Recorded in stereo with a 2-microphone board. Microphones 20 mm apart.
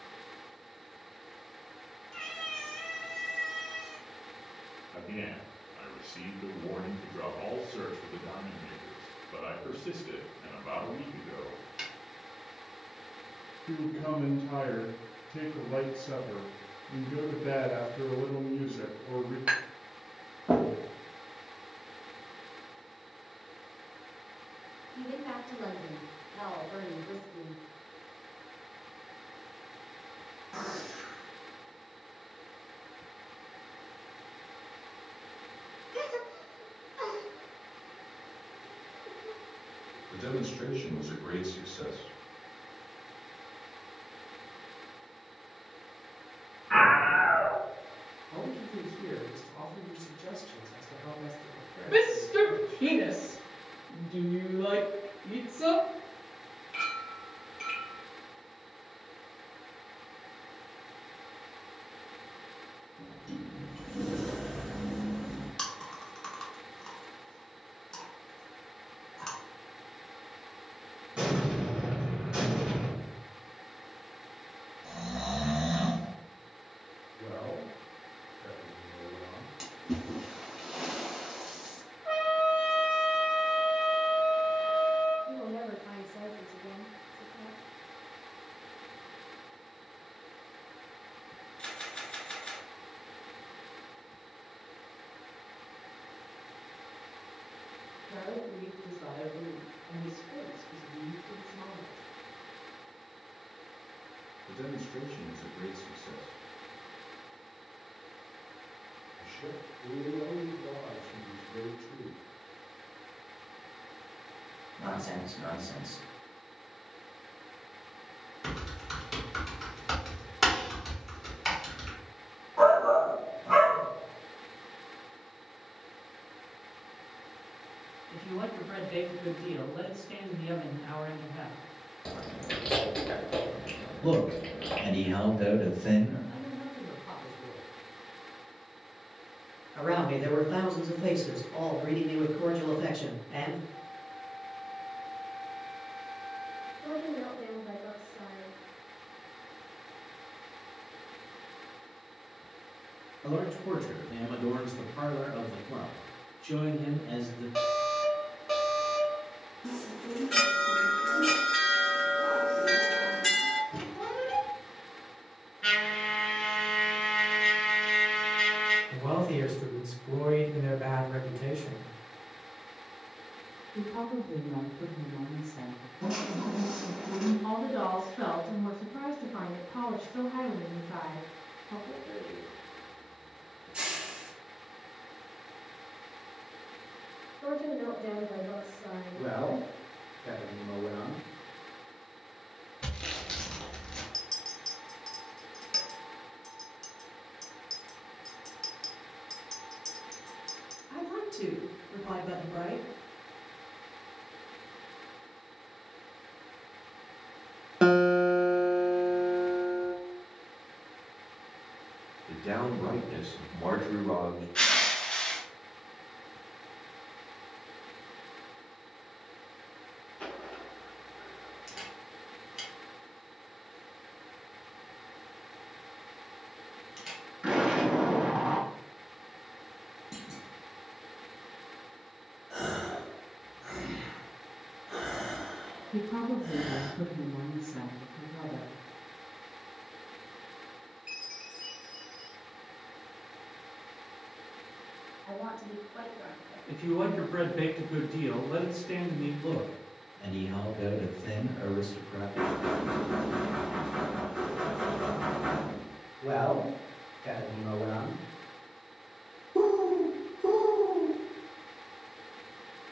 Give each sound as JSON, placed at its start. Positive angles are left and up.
{"t": 2.1, "sound": "a cat meowing", "side_deg": 40, "distance_m": 1.1}
{"t": 4.9, "sound": "a man speaking", "side_deg": -40, "distance_m": 2.0}
{"t": 11.8, "sound": "a snare drum", "side_deg": -25, "distance_m": 0.7}
{"t": 13.7, "sound": "a man speaking", "side_deg": 50, "distance_m": 1.6}
{"t": 19.5, "sound": "tapping", "side_deg": -80, "distance_m": 0.8}
{"t": 24.9, "sound": "a woman speaking", "side_deg": 20, "distance_m": 1.2}
{"t": 30.5, "sound": "a gunshot", "side_deg": 0, "distance_m": 0.5}
{"t": 35.9, "sound": "a gasp", "side_deg": -40, "distance_m": 2.0}
{"t": 40.1, "sound": "a man speaking", "side_deg": -30, "distance_m": 1.6}
{"t": 46.7, "sound": "a scream", "side_deg": 10, "distance_m": 1.8}
{"t": 48.3, "sound": "a man speaking", "side_deg": 30, "distance_m": 1.7}
{"t": 51.9, "sound": "a shout", "side_deg": -30, "distance_m": 1.9}
{"t": 56.7, "sound": "a clink", "side_deg": -25, "distance_m": 1.8}
{"t": 63.0, "sound": "a sliding door", "side_deg": 0, "distance_m": 1.6}
{"t": 65.6, "sound": "chewing", "side_deg": 30, "distance_m": 0.9}
{"t": 71.2, "sound": "an explosion", "side_deg": -40, "distance_m": 1.8}
{"t": 74.8, "sound": "snoring", "side_deg": -25, "distance_m": 0.7}
{"t": 77.2, "sound": "a man speaking", "side_deg": -10, "distance_m": 1.2}
{"t": 79.6, "sound": "a splash", "side_deg": -15, "distance_m": 1.0}
{"t": 82.0, "sound": "a trumpet", "side_deg": -30, "distance_m": 1.3}
{"t": 85.3, "sound": "a woman speaking", "side_deg": 30, "distance_m": 1.1}
{"t": 91.6, "sound": "a camera shutter", "side_deg": 55, "distance_m": 1.2}
{"t": 98.1, "sound": "a woman speaking", "side_deg": -10, "distance_m": 1.6}
{"t": 104.5, "sound": "a man speaking", "side_deg": 25, "distance_m": 1.2}
{"t": 109.2, "sound": "a man speaking", "side_deg": 25, "distance_m": 1.9}
{"t": 114.8, "sound": "a man speaking", "side_deg": -30, "distance_m": 1.5}
{"t": 118.4, "sound": "typing on a keyboard", "side_deg": 0, "distance_m": 1.2}
{"t": 122.6, "sound": "a shout", "side_deg": -10, "distance_m": 1.1}
{"t": 128.1, "sound": "a man speaking", "side_deg": 15, "distance_m": 1.1}
{"t": 132.1, "sound": "chewing", "side_deg": 25, "distance_m": 1.0}
{"t": 134.0, "sound": "a man speaking", "side_deg": -30, "distance_m": 1.8}
{"t": 136.3, "sound": "a man speaking", "side_deg": -10, "distance_m": 1.3}
{"t": 139.8, "sound": "a man speaking", "side_deg": -15, "distance_m": 1.2}
{"t": 143.7, "sound": "a flute", "side_deg": 15, "distance_m": 1.7}
{"t": 146.8, "sound": "a woman speaking", "side_deg": -40, "distance_m": 1.8}
{"t": 153.2, "sound": "a man speaking", "side_deg": 20, "distance_m": 1.2}
{"t": 157.6, "sound": "an alarm", "side_deg": 0, "distance_m": 0.7}
{"t": 159.6, "sound": "a chime", "side_deg": 0, "distance_m": 1.8}
{"t": 163.7, "sound": "a squeak", "side_deg": 40, "distance_m": 1.5}
{"t": 165.6, "sound": "a trumpet", "side_deg": 40, "distance_m": 0.7}
{"t": 168.9, "sound": "a man speaking", "side_deg": -35, "distance_m": 1.6}
{"t": 173.7, "sound": "a woman speaking", "side_deg": 20, "distance_m": 1.2}
{"t": 176.0, "sound": "a chime", "side_deg": -25, "distance_m": 1.3}
{"t": 177.4, "sound": "a woman speaking", "side_deg": 35, "distance_m": 1.9}
{"t": 181.9, "sound": "a rattle", "side_deg": -55, "distance_m": 1.0}
{"t": 187.4, "sound": "a woman speaking", "side_deg": -20, "distance_m": 1.5}
{"t": 189.1, "sound": "a man speaking", "side_deg": 35, "distance_m": 1.4}
{"t": 192.8, "sound": "sawing", "side_deg": 40, "distance_m": 0.6}
{"t": 194.1, "sound": "a clink", "side_deg": 20, "distance_m": 0.6}
{"t": 200.9, "sound": "a woman speaking", "side_deg": 20, "distance_m": 1.7}
{"t": 207.8, "sound": "a guitar", "side_deg": -40, "distance_m": 0.5}
{"t": 212.3, "sound": "a man speaking", "side_deg": 0, "distance_m": 1.3}
{"t": 214.6, "sound": "crushing", "side_deg": 50, "distance_m": 0.5}
{"t": 220.2, "sound": "a dropped coin", "side_deg": 75, "distance_m": 0.8}
{"t": 221.7, "sound": "a camera shutter", "side_deg": -20, "distance_m": 1.8}
{"t": 227.4, "sound": "an explosion", "side_deg": -45, "distance_m": 0.9}
{"t": 230.1, "sound": "a clunk", "side_deg": -15, "distance_m": 0.6}
{"t": 232.5, "sound": "a gasp", "side_deg": -5, "distance_m": 1.4}
{"t": 235.9, "sound": "a woman speaking", "side_deg": 10, "distance_m": 1.9}
{"t": 241.1, "sound": "a chime", "side_deg": -45, "distance_m": 1.4}
{"t": 245.2, "sound": "a woman speaking", "side_deg": -30, "distance_m": 1.8}
{"t": 246.7, "sound": "a man speaking", "side_deg": 25, "distance_m": 1.8}
{"t": 249.4, "sound": "a man speaking", "side_deg": -5, "distance_m": 1.3}
{"t": 252.3, "sound": "knocking", "side_deg": -30, "distance_m": 1.4}
{"t": 256.2, "sound": "a man speaking", "side_deg": 0, "distance_m": 1.1}
{"t": 259.6, "sound": "a bird", "side_deg": -65, "distance_m": 1.1}